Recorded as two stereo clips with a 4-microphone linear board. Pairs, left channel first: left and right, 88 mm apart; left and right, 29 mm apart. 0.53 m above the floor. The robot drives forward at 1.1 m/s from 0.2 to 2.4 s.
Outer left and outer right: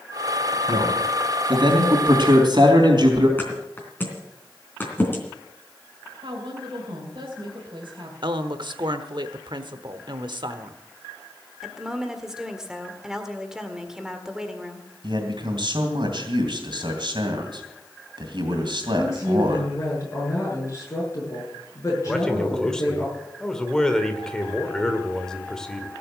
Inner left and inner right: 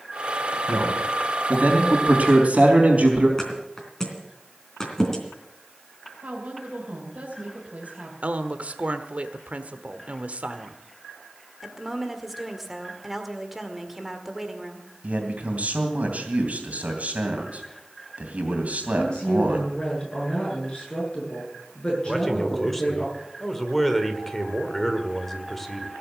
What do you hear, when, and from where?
0.7 s a man speaking: 75° right (ahead or behind), 3.5 m; by 3.3 s 55° right (ahead or behind), 4.5 m
3.4 s a thud: 20° left (ahead or behind), 3 m
6.2 s a woman speaking: 65° right (ahead or behind), 3 m
8.2 s a woman speaking: 60° right (ahead or behind), 1.1 m
11.6 s a woman speaking: 5° right (ahead or behind), 1.7 m
15.0 s a man speaking: 60° right (ahead or behind), 3 m
18.9 s a woman speaking: 35° left (ahead or behind), 8 m
22.1 s a man speaking: 10° left (ahead or behind), 1.7 m